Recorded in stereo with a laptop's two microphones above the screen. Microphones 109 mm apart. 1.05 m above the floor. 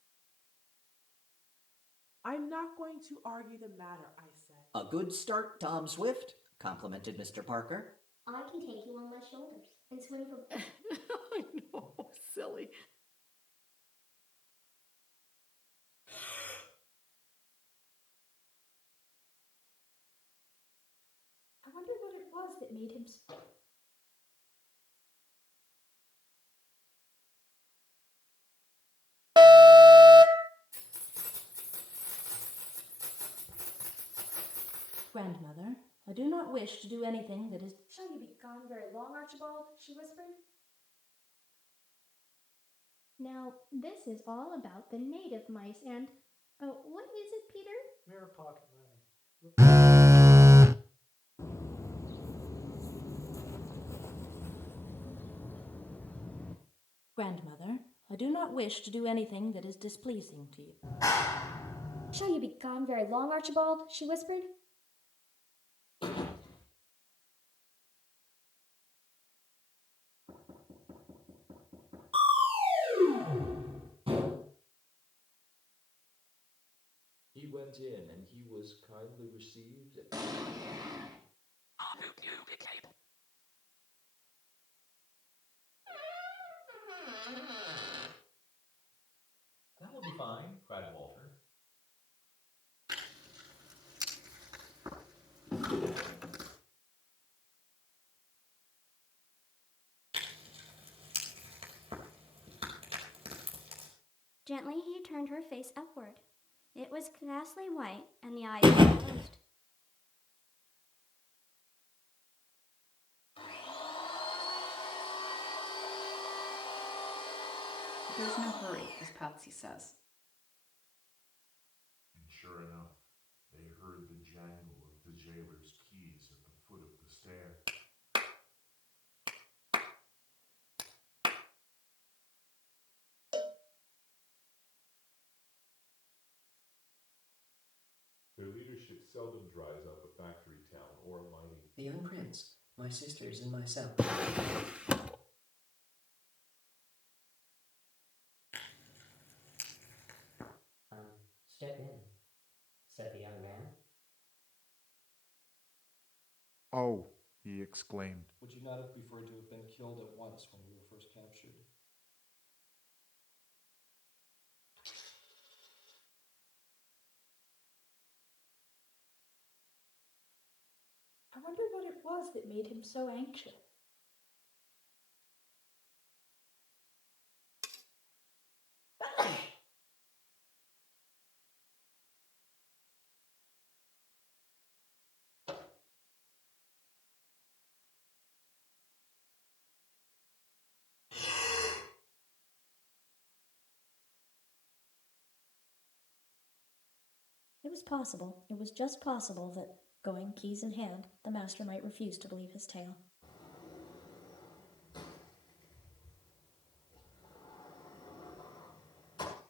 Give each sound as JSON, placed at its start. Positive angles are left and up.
{"t": 2.2, "sound": "a woman speaking", "side_deg": 10, "distance_m": 1.3}
{"t": 4.7, "sound": "a man speaking", "side_deg": -60, "distance_m": 1.8}
{"t": 8.3, "sound": "a woman speaking", "side_deg": -85, "distance_m": 10.0}
{"t": 10.5, "sound": "a giggle", "side_deg": -15, "distance_m": 1.5}
{"t": 16.1, "sound": "breathing", "side_deg": 15, "distance_m": 1.5}
{"t": 21.6, "sound": "a woman speaking", "side_deg": 65, "distance_m": 4.0}
{"t": 23.3, "sound": "a microwave", "side_deg": 45, "distance_m": 6.5}
{"t": 29.4, "sound": "an alarm", "side_deg": -45, "distance_m": 1.0}
{"t": 30.7, "sound": "keys jangling", "side_deg": -35, "distance_m": 3.0}
{"t": 35.1, "sound": "a woman speaking", "side_deg": -55, "distance_m": 2.5}
{"t": 37.9, "sound": "a woman speaking", "side_deg": -25, "distance_m": 5.5}
{"t": 43.2, "sound": "a woman speaking", "side_deg": 10, "distance_m": 1.2}
{"t": 48.1, "sound": "a man speaking", "side_deg": 10, "distance_m": 3.5}
{"t": 49.6, "sound": "a phone buzzing", "side_deg": -25, "distance_m": 0.5}
{"t": 51.4, "sound": "footsteps", "side_deg": 30, "distance_m": 1.4}
{"t": 57.2, "sound": "a woman speaking", "side_deg": 65, "distance_m": 1.5}
{"t": 60.8, "sound": "a clap", "side_deg": 35, "distance_m": 6.5}
{"t": 62.1, "sound": "a woman speaking", "side_deg": -85, "distance_m": 1.8}
{"t": 66.0, "sound": "a thud", "side_deg": 55, "distance_m": 7.0}
{"t": 70.3, "sound": "knocking", "side_deg": -80, "distance_m": 7.0}
{"t": 72.1, "sound": "crushing", "side_deg": -65, "distance_m": 4.5}
{"t": 77.3, "sound": "a man speaking", "side_deg": -60, "distance_m": 4.0}
{"t": 80.1, "sound": "an explosion", "side_deg": -40, "distance_m": 2.0}
{"t": 81.8, "sound": "whispering", "side_deg": 35, "distance_m": 0.6}
{"t": 85.9, "sound": "a squeak", "side_deg": -50, "distance_m": 3.0}
{"t": 89.8, "sound": "a man speaking", "side_deg": 50, "distance_m": 6.0}
{"t": 92.9, "sound": "tearing paper", "side_deg": -40, "distance_m": 8.0}
{"t": 95.5, "sound": "a drawer", "side_deg": -5, "distance_m": 1.3}
{"t": 100.1, "sound": "tearing paper", "side_deg": -75, "distance_m": 4.5}
{"t": 104.5, "sound": "a woman speaking", "side_deg": 0, "distance_m": 1.3}
{"t": 108.6, "sound": "a thud", "side_deg": -55, "distance_m": 1.9}
{"t": 113.4, "sound": "a blender", "side_deg": 65, "distance_m": 5.5}
{"t": 118.1, "sound": "a woman speaking", "side_deg": 5, "distance_m": 2.0}
{"t": 122.1, "sound": "a man speaking", "side_deg": -55, "distance_m": 6.5}
{"t": 127.7, "sound": "a clap", "side_deg": -55, "distance_m": 1.2}
{"t": 133.3, "sound": "a cowbell", "side_deg": -50, "distance_m": 0.5}
{"t": 138.4, "sound": "a man speaking", "side_deg": 80, "distance_m": 3.5}
{"t": 141.8, "sound": "a man speaking", "side_deg": -65, "distance_m": 6.5}
{"t": 144.0, "sound": "a drawer", "side_deg": -10, "distance_m": 0.9}
{"t": 148.5, "sound": "tearing paper", "side_deg": 20, "distance_m": 3.5}
{"t": 150.9, "sound": "a man speaking", "side_deg": -70, "distance_m": 6.0}
{"t": 156.7, "sound": "a man speaking", "side_deg": -15, "distance_m": 1.0}
{"t": 158.4, "sound": "a man speaking", "side_deg": 80, "distance_m": 6.0}
{"t": 164.8, "sound": "a dropped coin", "side_deg": 55, "distance_m": 9.0}
{"t": 171.3, "sound": "a woman speaking", "side_deg": 85, "distance_m": 4.0}
{"t": 177.6, "sound": "cutlery clinking", "side_deg": -30, "distance_m": 1.2}
{"t": 179.0, "sound": "a sneeze", "side_deg": 45, "distance_m": 2.5}
{"t": 185.5, "sound": "a microwave", "side_deg": -75, "distance_m": 2.5}
{"t": 191.1, "sound": "breathing", "side_deg": 85, "distance_m": 3.5}
{"t": 197.6, "sound": "a woman speaking", "side_deg": 70, "distance_m": 1.6}
{"t": 203.2, "sound": "a sliding door", "side_deg": 50, "distance_m": 9.0}